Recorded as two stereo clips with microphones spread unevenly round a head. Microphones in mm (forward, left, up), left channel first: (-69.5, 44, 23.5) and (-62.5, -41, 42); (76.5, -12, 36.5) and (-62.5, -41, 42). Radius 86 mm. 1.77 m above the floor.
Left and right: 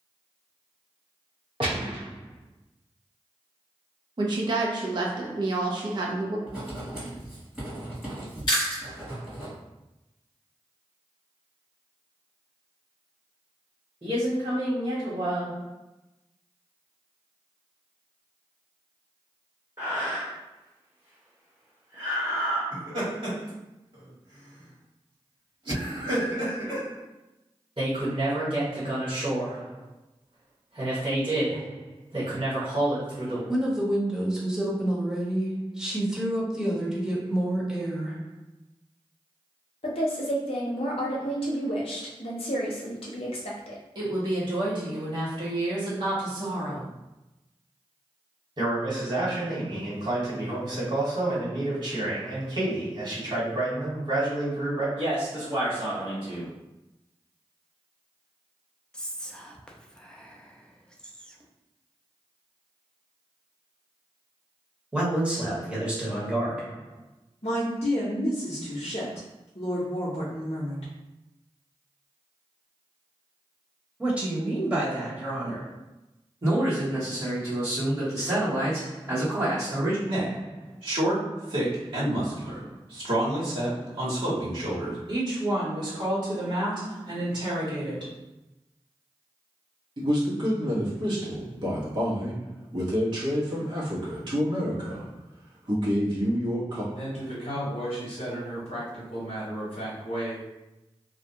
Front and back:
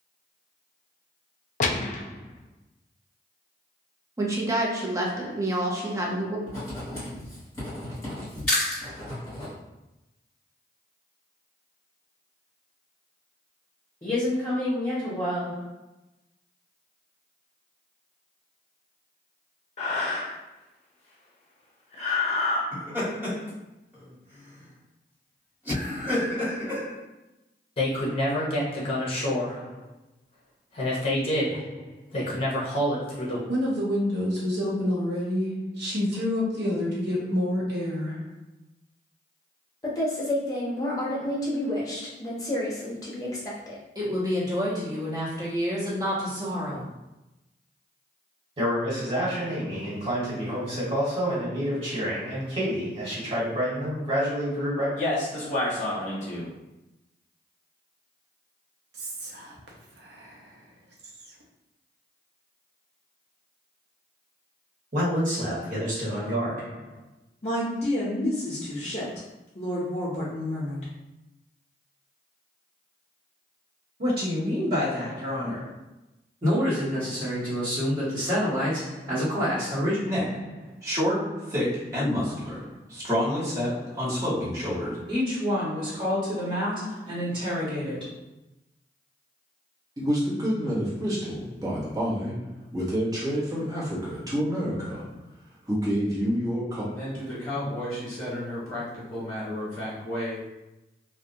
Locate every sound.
1.6 s a gunshot: 25° right, 0.5 m
4.2 s a woman speaking: 100° right, 0.6 m
6.5 s writing: 40° right, 1.7 m
8.5 s chewing: 95° left, 1.4 m
14.0 s a woman speaking: 60° right, 1.0 m
19.8 s breathing: 25° right, 0.6 m
22.7 s laughter: 100° right, 1.4 m
27.8 s a man speaking: 40° right, 0.7 m
33.5 s a woman speaking: 165° right, 0.9 m
39.8 s a woman speaking: 80° left, 0.6 m
44.0 s a woman speaking: 105° right, 1.1 m
48.6 s a man speaking: 115° right, 1.6 m
55.0 s a man speaking: 30° right, 0.7 m
58.9 s whispering: straight behind, 0.6 m
64.9 s a man speaking: 150° right, 1.1 m
67.4 s a woman speaking: 65° left, 0.6 m
74.0 s a woman speaking: 160° right, 1.0 m
76.4 s a man speaking: 105° right, 1.3 m
80.1 s a man speaking: 100° right, 1.3 m
85.1 s a woman speaking: 110° right, 1.4 m
90.0 s a man speaking: 105° right, 0.9 m
96.9 s a man speaking: 80° left, 0.8 m